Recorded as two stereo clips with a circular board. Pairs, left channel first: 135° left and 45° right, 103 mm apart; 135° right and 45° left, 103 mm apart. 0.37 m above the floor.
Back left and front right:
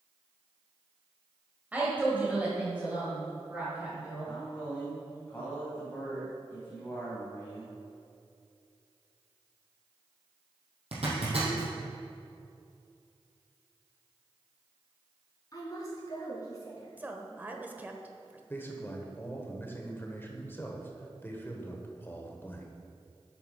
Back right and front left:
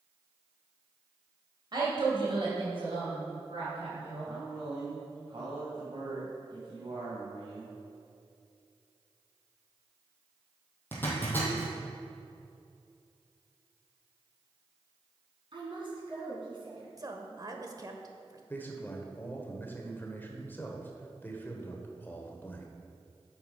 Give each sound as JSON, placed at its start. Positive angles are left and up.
{"t": 1.7, "sound": "a woman speaking", "azimuth_deg": 25, "distance_m": 2.0}
{"t": 4.2, "sound": "a man speaking", "azimuth_deg": 70, "distance_m": 2.0}
{"t": 10.9, "sound": "a zipper", "azimuth_deg": -65, "distance_m": 3.0}
{"t": 15.5, "sound": "a woman speaking", "azimuth_deg": 80, "distance_m": 3.0}
{"t": 17.0, "sound": "a woman speaking", "azimuth_deg": 20, "distance_m": 1.0}
{"t": 18.5, "sound": "a man speaking", "azimuth_deg": 180, "distance_m": 1.4}